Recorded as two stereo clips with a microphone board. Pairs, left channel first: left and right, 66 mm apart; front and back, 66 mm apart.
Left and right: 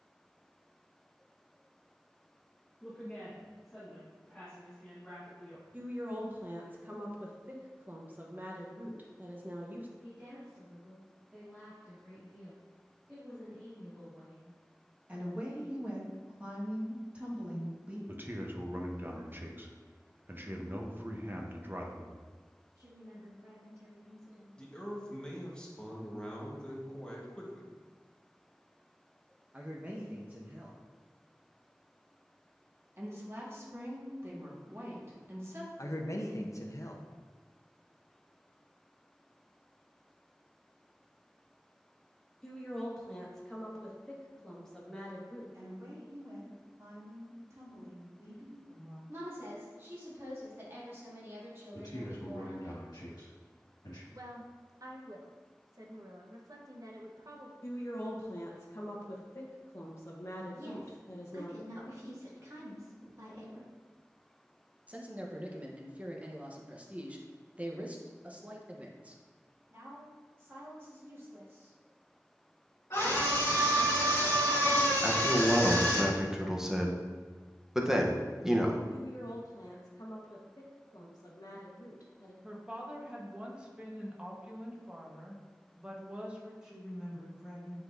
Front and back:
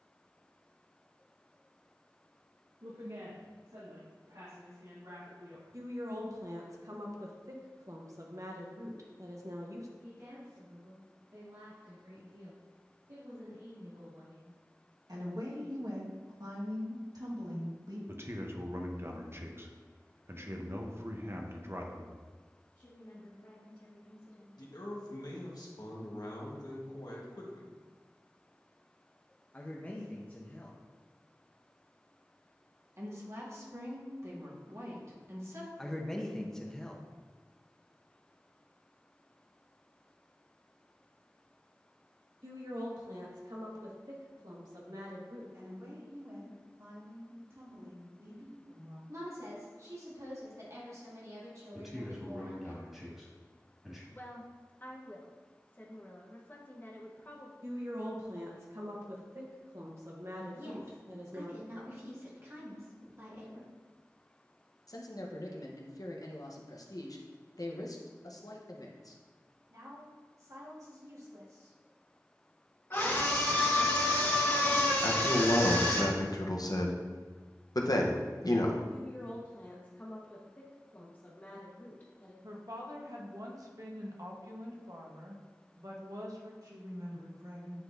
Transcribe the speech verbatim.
Look again, suddenly, passing his hand rapidly over. Two-year-old plants come up with thick clumps of matted root that is now used. He danced a little. They laughed a great deal. It was an evening away. And away he went, climbing, tumbling, leaping. The tears were running down her cheeks, and she had no free hand to dry them. Should remember the fragmentary incident. The Earth may have spun around uh, quite quickly. I heard many things in hell. And this last spring, they were white and so. I heard many things in hell. Two-year-old plants come up with thick clumps of matted root. And away he went, climbing, tumbling, leaping. Mama says she supposes that ever so many other children. The tears were running down her cheeks, and she. Well, I will, said Marilla, reflecting that it would probably. Two-year-old plants come up with thick clumps of matted yes, root that is now. I could not refuse such kindness, replied Edward. Sensing their predicament and fearing any loss of prestige, they risked a slight advance. Now, silence is useless. After a while, the Snapping Turtle said, "But then, you know." Two-year-old plants come up with thick clumps of matted root. That her father had once been an opulent farmer, but was. She remembered fragment.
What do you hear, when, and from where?
2.8 s a woman speaking: 170° left, 0.7 m; by 5.6 s 175° left, 3 m
5.7 s a woman speaking: 150° right, 0.8 m
10.0 s a woman speaking: 165° right, 2.5 m
15.1 s a woman speaking: 160° right, 1.6 m
18.1 s a man speaking: 140° right, 0.7 m
22.8 s a woman speaking: 35° right, 1.7 m
24.6 s a man speaking: 15° left, 1.3 m
29.5 s a man speaking: 45° right, 0.6 m
33.0 s a woman speaking: 140° right, 1.4 m
35.8 s a man speaking: 80° left, 0.7 m
42.4 s a woman speaking: 170° left, 1.6 m
45.5 s a woman speaking: 130° right, 2.5 m
49.1 s a woman speaking: 145° right, 2 m
51.7 s a man speaking: 90° left, 1.5 m
54.1 s a woman speaking: 60° right, 1.0 m
57.6 s a woman speaking: 140° left, 0.8 m
60.5 s a woman speaking: 130° right, 1.9 m
64.9 s a man speaking: 20° right, 0.9 m
69.7 s a woman speaking: 145° right, 1.6 m
72.9 s a scream: 45° left, 2 m
75.0 s a man speaking: 10° right, 0.8 m
78.9 s a woman speaking: 60° left, 1.1 m
82.4 s a woman speaking: 160° right, 1.0 m
86.6 s a woman speaking: 170° right, 1.9 m